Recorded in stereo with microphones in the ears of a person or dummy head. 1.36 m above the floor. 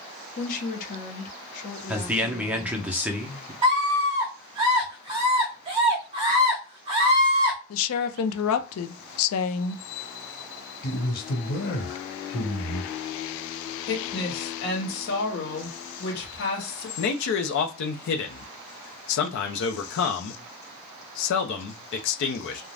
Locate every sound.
0.4 s a woman speaking: 45° left (ahead or behind), 0.9 m
1.9 s a man speaking: 5° right (ahead or behind), 0.6 m
3.6 s a scream: 30° right (ahead or behind), 0.6 m
7.7 s a woman speaking: 80° left, 0.5 m
10.8 s a man speaking: 50° left (ahead or behind), 1.4 m
13.9 s a woman speaking: 60° left (ahead or behind), 1.4 m
17.0 s a man speaking: 65° left (ahead or behind), 0.6 m